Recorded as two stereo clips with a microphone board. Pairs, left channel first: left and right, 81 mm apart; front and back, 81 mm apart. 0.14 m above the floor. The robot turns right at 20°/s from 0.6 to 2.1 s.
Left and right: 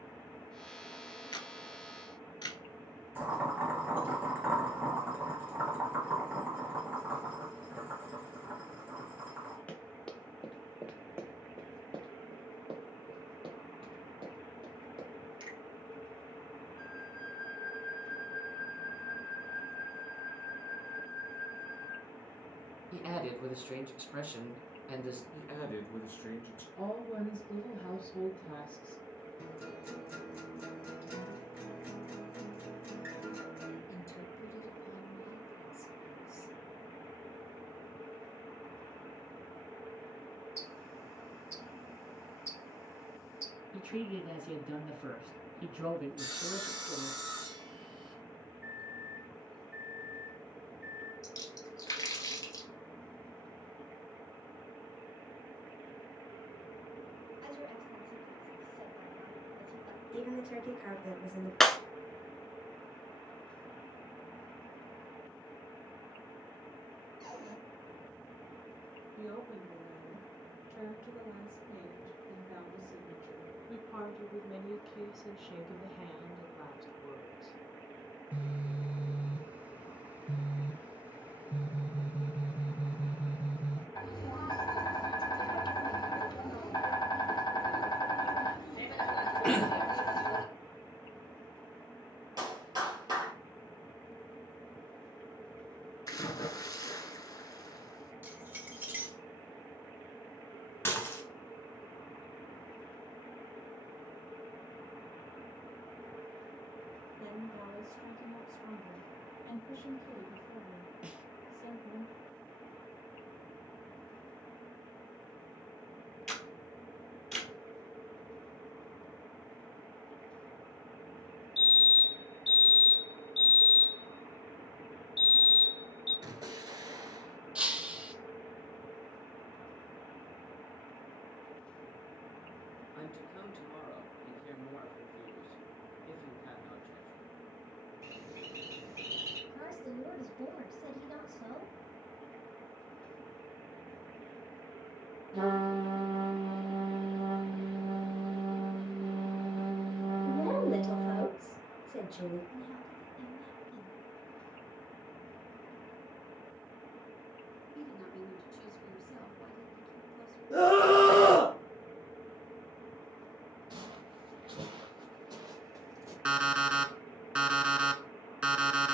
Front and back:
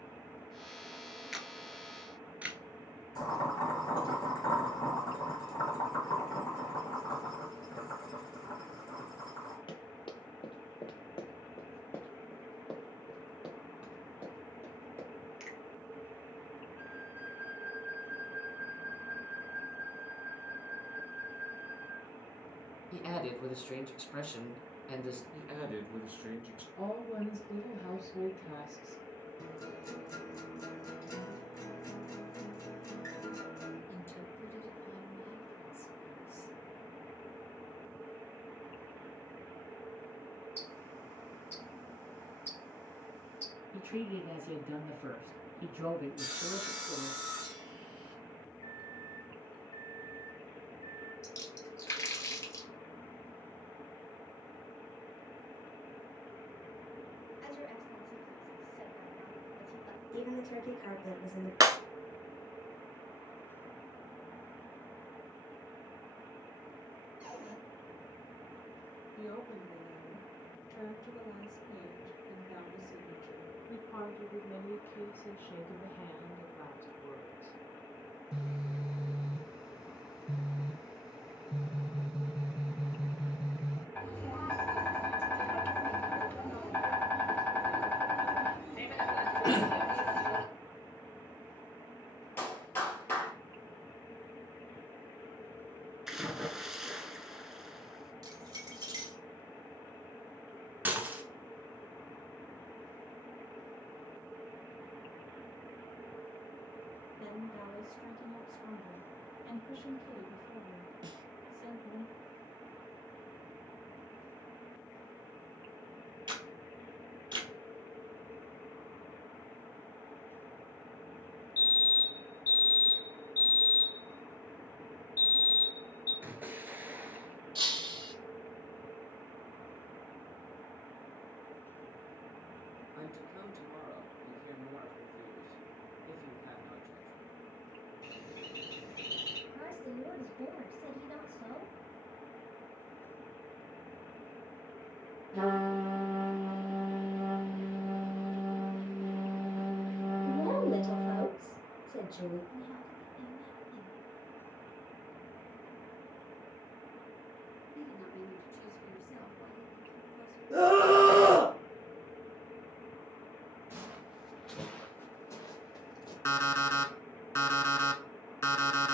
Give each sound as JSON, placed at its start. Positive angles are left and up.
{"t": 1.3, "sound": "a camera shutter", "azimuth_deg": 95, "distance_m": 0.6}
{"t": 3.1, "sound": "boiling", "azimuth_deg": -30, "distance_m": 2.5}
{"t": 9.7, "sound": "running footsteps", "azimuth_deg": 15, "distance_m": 1.4}
{"t": 15.4, "sound": "a finger snap", "azimuth_deg": -95, "distance_m": 2.0}
{"t": 16.8, "sound": "a flute", "azimuth_deg": -115, "distance_m": 0.8}
{"t": 22.9, "sound": "a man speaking", "azimuth_deg": -55, "distance_m": 1.1}
{"t": 25.3, "sound": "a man speaking", "azimuth_deg": 130, "distance_m": 1.2}
{"t": 26.8, "sound": "a woman speaking", "azimuth_deg": 25, "distance_m": 1.8}
{"t": 29.4, "sound": "a guitar", "azimuth_deg": -35, "distance_m": 2.5}
{"t": 33.9, "sound": "a woman speaking", "azimuth_deg": 50, "distance_m": 1.6}
{"t": 40.6, "sound": "ticking", "azimuth_deg": 50, "distance_m": 2.0}
{"t": 43.7, "sound": "a man speaking", "azimuth_deg": -150, "distance_m": 1.5}
{"t": 46.2, "sound": "sawing", "azimuth_deg": -100, "distance_m": 3.0}
{"t": 48.6, "sound": "a microwave", "azimuth_deg": -15, "distance_m": 1.4}
{"t": 51.2, "sound": "a splash", "azimuth_deg": 50, "distance_m": 1.0}
{"t": 57.4, "sound": "a woman speaking", "azimuth_deg": -90, "distance_m": 2.0}
{"t": 60.1, "sound": "a woman speaking", "azimuth_deg": -20, "distance_m": 1.9}
{"t": 61.6, "sound": "breaking glass", "azimuth_deg": 175, "distance_m": 0.6}
{"t": 67.2, "sound": "a cupboard door", "azimuth_deg": -110, "distance_m": 3.0}
{"t": 69.2, "sound": "a woman speaking", "azimuth_deg": -40, "distance_m": 2.5}
{"t": 73.7, "sound": "a woman speaking", "azimuth_deg": -5, "distance_m": 1.1}
{"t": 78.3, "sound": "a phone buzzing", "azimuth_deg": -115, "distance_m": 0.8}
{"t": 84.0, "sound": "tapping", "azimuth_deg": 65, "distance_m": 1.5}
{"t": 89.4, "sound": "throat clearing", "azimuth_deg": 5, "distance_m": 1.4}
{"t": 92.4, "sound": "a clap", "azimuth_deg": -60, "distance_m": 2.5}
{"t": 96.1, "sound": "a splash", "azimuth_deg": 100, "distance_m": 0.6}
{"t": 98.2, "sound": "keys jangling", "azimuth_deg": -155, "distance_m": 1.8}
{"t": 100.8, "sound": "dishes clattering", "azimuth_deg": 125, "distance_m": 1.1}
{"t": 107.2, "sound": "a woman speaking", "azimuth_deg": -105, "distance_m": 2.0}
{"t": 111.0, "sound": "a snare drum", "azimuth_deg": -165, "distance_m": 0.5}
{"t": 116.3, "sound": "a camera shutter", "azimuth_deg": 175, "distance_m": 2.0}
{"t": 121.6, "sound": "a fire alarm", "azimuth_deg": -15, "distance_m": 2.5}
{"t": 126.2, "sound": "an explosion", "azimuth_deg": -115, "distance_m": 0.5}
{"t": 127.5, "sound": "breaking glass", "azimuth_deg": -165, "distance_m": 0.5}
{"t": 132.9, "sound": "a man speaking", "azimuth_deg": 160, "distance_m": 1.8}
{"t": 138.0, "sound": "a bird", "azimuth_deg": -35, "distance_m": 1.7}
{"t": 139.5, "sound": "a woman speaking", "azimuth_deg": -110, "distance_m": 3.0}
{"t": 145.3, "sound": "a trumpet", "azimuth_deg": -75, "distance_m": 3.0}
{"t": 150.2, "sound": "a woman speaking", "azimuth_deg": -5, "distance_m": 1.8}
{"t": 152.5, "sound": "a woman speaking", "azimuth_deg": -105, "distance_m": 3.5}
{"t": 157.8, "sound": "a woman speaking", "azimuth_deg": 15, "distance_m": 1.5}
{"t": 160.5, "sound": "a scream", "azimuth_deg": 145, "distance_m": 1.6}
{"t": 163.7, "sound": "footsteps", "azimuth_deg": -115, "distance_m": 1.2}
{"t": 166.2, "sound": "an alarm clock", "azimuth_deg": -20, "distance_m": 0.6}